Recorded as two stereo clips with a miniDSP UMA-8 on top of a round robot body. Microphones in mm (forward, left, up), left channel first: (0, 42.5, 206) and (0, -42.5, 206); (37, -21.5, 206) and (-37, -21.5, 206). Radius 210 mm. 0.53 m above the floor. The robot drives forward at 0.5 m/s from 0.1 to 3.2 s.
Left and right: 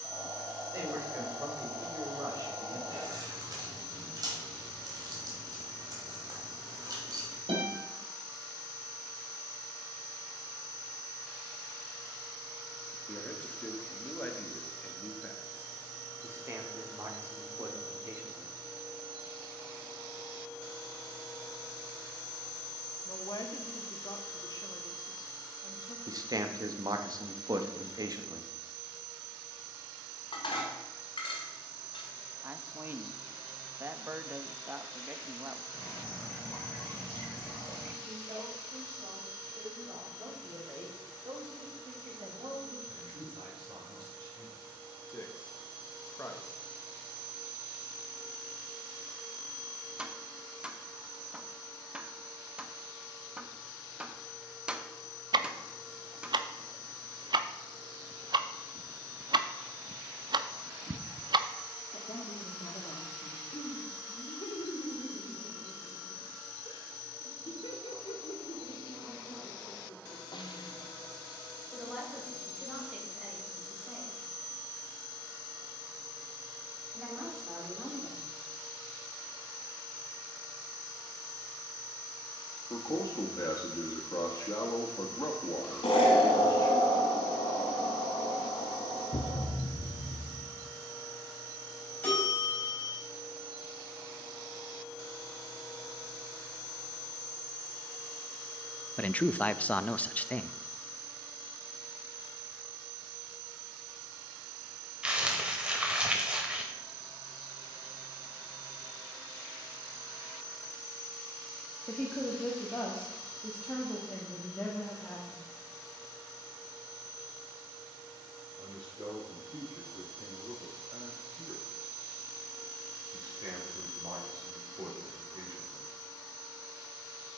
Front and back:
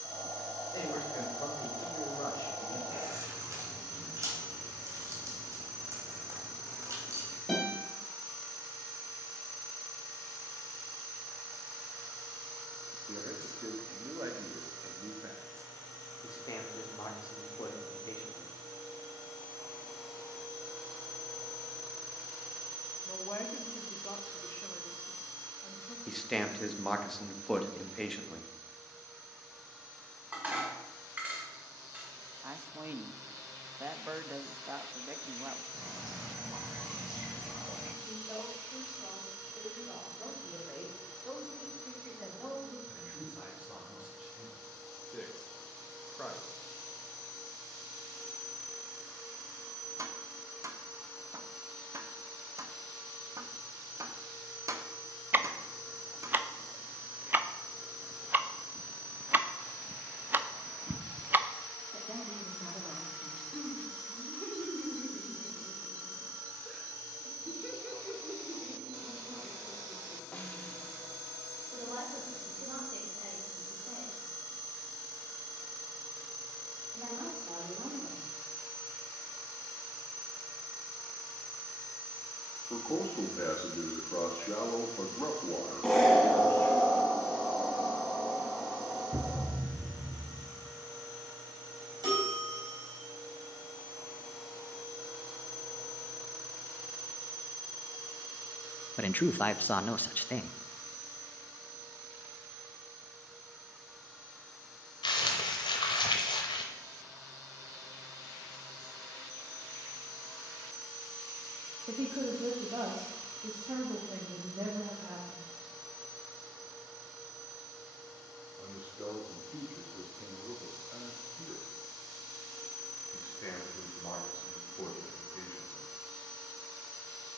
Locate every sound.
0.7 s a man speaking: 35° right, 3 m; by 2.8 s 45° right, 2.5 m
2.9 s keys jangling: 130° right, 2.5 m
7.5 s a guitar: 90° right, 3 m
13.1 s a man speaking: 155° left, 1.5 m
16.2 s a man speaking: 35° right, 2 m
23.1 s a woman speaking: 55° left, 1.1 m
26.1 s a man speaking: 85° right, 1.3 m
30.3 s dishes clattering: 110° left, 1.8 m
32.4 s a man speaking: 135° right, 0.9 m
35.7 s dripping: 150° left, 4 m
38.0 s a woman speaking: 95° right, 3.5 m
40.2 s a woman speaking: 105° right, 4.5 m
42.9 s a man speaking: 110° right, 5.5 m
45.1 s a man speaking: 75° left, 1.4 m
50.0 s tapping: 165° right, 1.1 m
55.3 s ticking: 115° right, 0.7 m
61.9 s a woman speaking: 100° left, 1.7 m
63.5 s laughter: 90° left, 2 m
70.3 s a snare drum: 70° left, 1.5 m
71.7 s a woman speaking: 170° right, 4.5 m
76.9 s a woman speaking: straight behind, 2.5 m
82.7 s a man speaking: 50° left, 1.7 m
85.8 s an explosion: 90° left, 1.6 m
89.1 s a thud: 125° left, 0.7 m
92.0 s a bell: 160° left, 4.5 m
99.0 s a man speaking: 35° left, 0.6 m
105.0 s crumpling: 10° right, 0.8 m
111.9 s a woman speaking: 160° left, 1.8 m
118.6 s a man speaking: 110° right, 3.5 m
123.1 s a man speaking: 45° right, 2.5 m